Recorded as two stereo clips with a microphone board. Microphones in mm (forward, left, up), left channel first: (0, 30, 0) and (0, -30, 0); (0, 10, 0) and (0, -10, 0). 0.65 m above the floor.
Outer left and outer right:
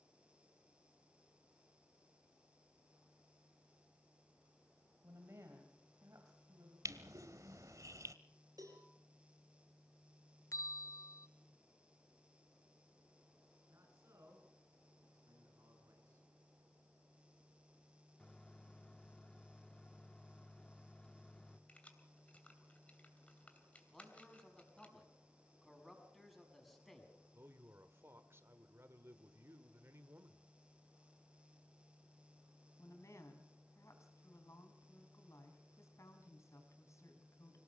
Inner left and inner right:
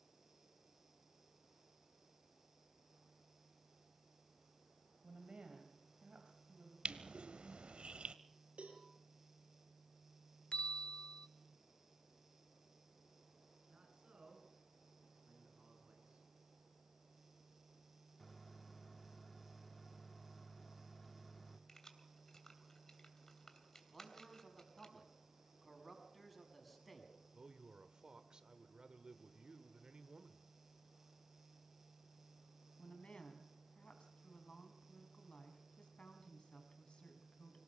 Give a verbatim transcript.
Wat een bene. Ja. Plunderers of the public, corrupters of the state. Though you are a fox, I would rather live with you than any woman. When a man, perhaps through a long political life, has bound himself to a certain code of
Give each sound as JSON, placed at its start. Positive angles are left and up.
{"t": 5.0, "sound": "a woman speaking", "side_deg": -45, "distance_m": 3.0}
{"t": 6.8, "sound": "crushing", "side_deg": -65, "distance_m": 1.2}
{"t": 8.6, "sound": "a cowbell", "side_deg": -80, "distance_m": 7.5}
{"t": 10.5, "sound": "a bell", "side_deg": 70, "distance_m": 0.7}
{"t": 13.7, "sound": "a man speaking", "side_deg": -60, "distance_m": 7.5}
{"t": 18.2, "sound": "a microwave", "side_deg": 15, "distance_m": 1.2}
{"t": 21.7, "sound": "keys jangling", "side_deg": 20, "distance_m": 3.0}
{"t": 23.9, "sound": "a man speaking", "side_deg": 0, "distance_m": 6.5}
{"t": 27.3, "sound": "a man speaking", "side_deg": -40, "distance_m": 1.6}
{"t": 32.8, "sound": "a woman speaking", "side_deg": 55, "distance_m": 4.5}